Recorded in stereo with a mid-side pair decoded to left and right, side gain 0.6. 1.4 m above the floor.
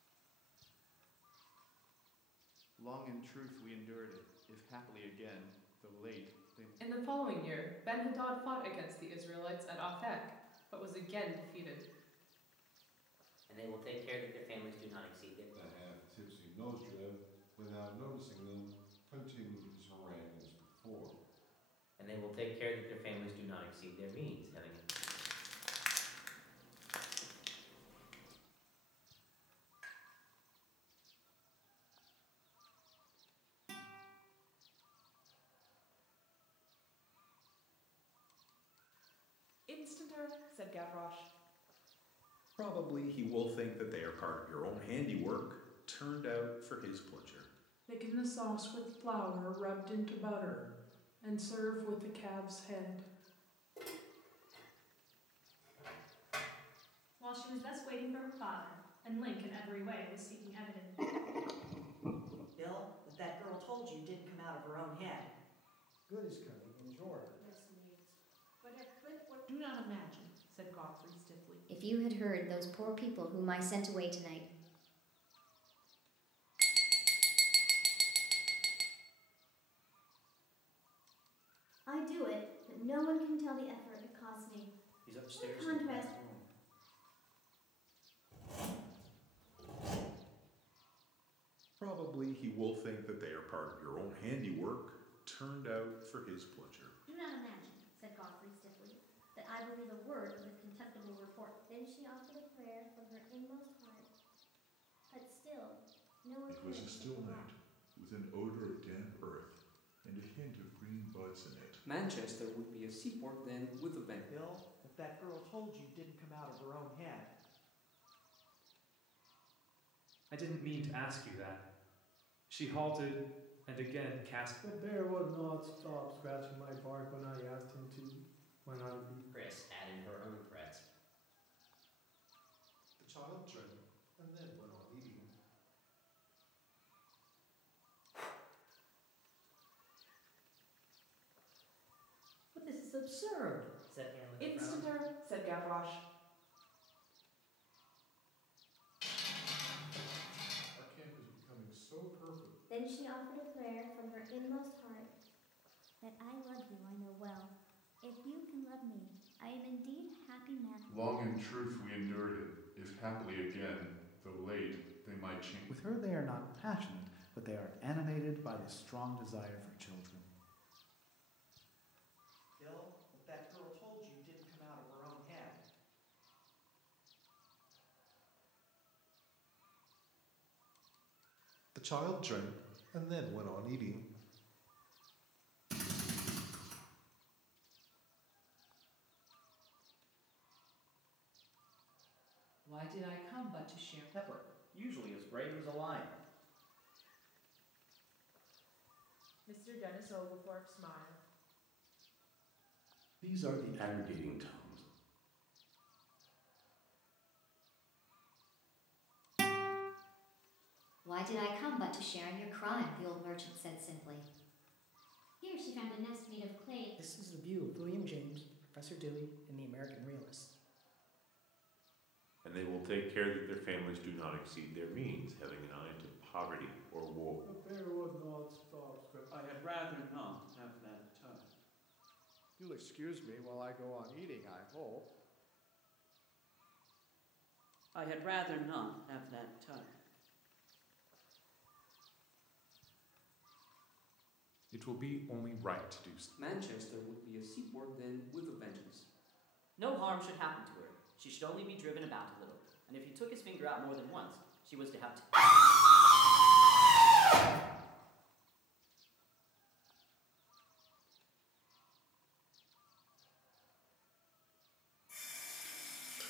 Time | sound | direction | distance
2.8 | a man speaking | 15° left | 0.8 m
6.8 | a woman speaking | straight ahead | 1.4 m
13.5 | a man speaking | 5° right | 1.5 m
15.6 | a man speaking | 65° right | 1.9 m
22.0 | a man speaking | 40° left | 1.2 m
24.9 | crumpling | 15° left | 0.6 m
29.8 | tapping | 5° right | 1.9 m
33.7 | a guitar | 45° right | 1.0 m
39.7 | a woman speaking | 15° left | 0.7 m
42.6 | a man speaking | 50° left | 0.8 m
47.9 | a woman speaking | 5° right | 1.4 m
53.8 | dishes clattering | straight ahead | 1.9 m
57.2 | a woman speaking | 5° left | 1.9 m
61.0 | writing | straight ahead | 0.5 m
62.6 | a man speaking | 60° right | 1.5 m
66.1 | a man speaking | 40° left | 1.3 m
67.4 | a woman speaking | 50° right | 1.5 m
69.5 | a woman speaking | 40° right | 0.8 m
71.7 | a woman speaking | 35° right | 0.8 m
76.6 | tapping | 25° right | 0.5 m
81.9 | a woman speaking | 15° left | 1.1 m
85.1 | a man speaking | 5° right | 1.2 m
88.3 | a zipper | 5° right | 1.8 m
91.8 | a man speaking | 30° right | 0.6 m
97.1 | a woman speaking | 10° right | 1.4 m
101.7 | a woman speaking | 25° right | 1.5 m
106.5 | a man speaking | 65° right | 0.5 m
111.8 | a man speaking | 15° left | 1.0 m
114.3 | a man speaking | 35° left | 0.6 m
120.3 | a man speaking | 50° right | 1.0 m
124.6 | a man speaking | 20° right | 1.0 m
129.3 | a man speaking | 5° right | 2 m
133.0 | a man speaking | 70° right | 1.2 m
138.1 | breathing | 25° left | 0.5 m
142.6 | a man speaking | 45° right | 0.7 m
144.4 | a woman speaking | 65° right | 0.9 m
149.0 | dripping | 60° left | 1.2 m
150.8 | a man speaking | 60° right | 1.8 m
152.7 | a woman speaking | 65° left | 1.2 m
156.0 | a woman speaking | 45° right | 0.7 m
160.9 | a man speaking | 5° left | 1.8 m
165.7 | a man speaking | 10° left | 0.8 m
172.6 | a man speaking | 5° left | 1.8 m
181.8 | a man speaking | 55° right | 0.6 m
185.7 | a drill | 40° right | 1.8 m
192.7 | a woman speaking | 25° right | 1.5 m
194.1 | a man speaking | 15° right | 1.1 m
199.5 | a woman speaking | 50° left | 0.6 m
203.2 | a man speaking | 55° right | 1.0 m
209.4 | a guitar | 35° right | 0.5 m
211.1 | a woman speaking | 60° left | 1.1 m
215.4 | a woman speaking | 55° left | 0.9 m
217.0 | a man speaking | 30° right | 0.8 m
222.4 | a man speaking | 50° right | 0.8 m
227.4 | a man speaking | 40° right | 1.3 m
229.3 | a woman speaking | 5° right | 1.2 m
232.6 | a man speaking | straight ahead | 0.5 m
237.9 | a woman speaking | 70° right | 0.5 m
244.7 | a man speaking | 25° left | 0.7 m
246.4 | a man speaking | 50° left | 1.0 m
249.8 | a man speaking | 70° right | 0.6 m
255.3 | a scream | 60° right | 1.5 m
265.1 | a running tap | 35° left | 1.3 m